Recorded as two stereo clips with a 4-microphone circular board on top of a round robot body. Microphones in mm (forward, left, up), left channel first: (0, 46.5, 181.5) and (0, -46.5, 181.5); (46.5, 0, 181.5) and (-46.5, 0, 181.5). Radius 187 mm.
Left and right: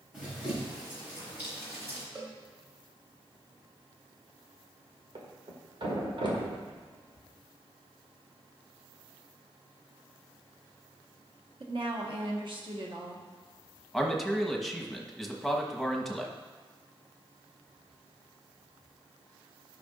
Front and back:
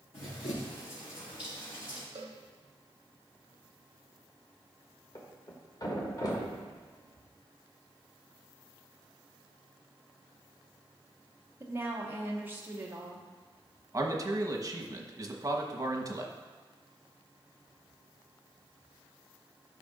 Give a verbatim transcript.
But now I understood it all. Our material achievement is the product of our intellect.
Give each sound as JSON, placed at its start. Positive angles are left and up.
{"t": 0.1, "sound": "running footsteps", "azimuth_deg": -15, "distance_m": 3.5}
{"t": 2.1, "sound": "a cowbell", "azimuth_deg": -145, "distance_m": 2.0}
{"t": 5.2, "sound": "a thud", "azimuth_deg": -55, "distance_m": 1.3}
{"t": 11.6, "sound": "a woman speaking", "azimuth_deg": -115, "distance_m": 1.6}
{"t": 13.9, "sound": "a man speaking", "azimuth_deg": 175, "distance_m": 1.3}